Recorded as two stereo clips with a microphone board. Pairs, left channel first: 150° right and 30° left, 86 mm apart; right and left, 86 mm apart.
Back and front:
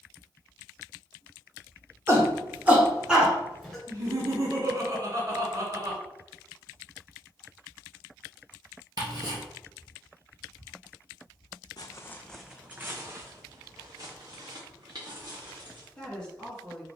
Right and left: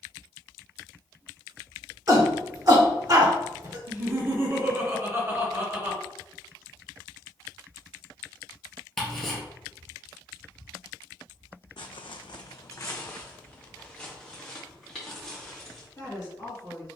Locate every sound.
2.1 s a shout: 70° left, 1.5 m; by 3.8 s 125° left, 1.8 m
3.9 s laughter: 45° left, 1.6 m
9.0 s ticking: 5° right, 1.6 m
11.8 s footsteps: 110° right, 0.6 m; by 15.8 s 5° right, 3 m
15.9 s a woman speaking: 75° right, 1.7 m